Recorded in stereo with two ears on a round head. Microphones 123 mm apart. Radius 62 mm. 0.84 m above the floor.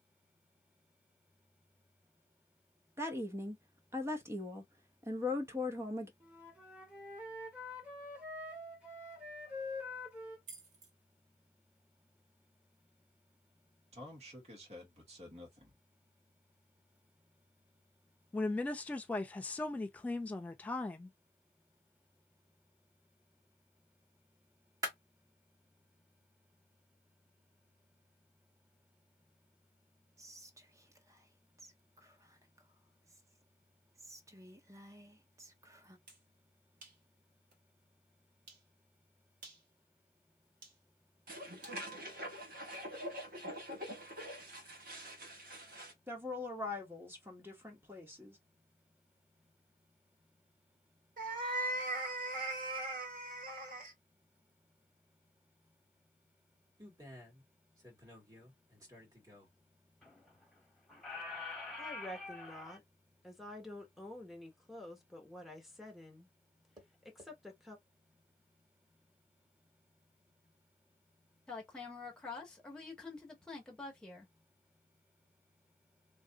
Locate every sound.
3.0 s a woman speaking: 20° right (ahead or behind), 0.7 m
6.2 s a flute: 10° right (ahead or behind), 1.3 m
10.5 s keys jangling: 55° right (ahead or behind), 1.1 m
13.9 s a man speaking: 55° right (ahead or behind), 1.8 m
18.3 s a woman speaking: 10° left (ahead or behind), 0.5 m
24.8 s a clap: 30° right (ahead or behind), 1.5 m
30.2 s whispering: 25° right (ahead or behind), 0.6 m
36.1 s a finger snap: 75° right (ahead or behind), 1.4 m
41.3 s dishes clattering: 80° right, 1.1 m
46.1 s a woman speaking: 15° right (ahead or behind), 1.2 m
51.2 s a cat meowing: 75° right (ahead or behind), 1.3 m
56.8 s a man speaking: 30° right (ahead or behind), 2.0 m
60.0 s a squeak: centre (ahead or behind), 1.3 m
61.8 s a woman speaking: centre (ahead or behind), 1.1 m
66.8 s tapping: 35° right (ahead or behind), 1.0 m
71.5 s a woman speaking: 5° left (ahead or behind), 1.2 m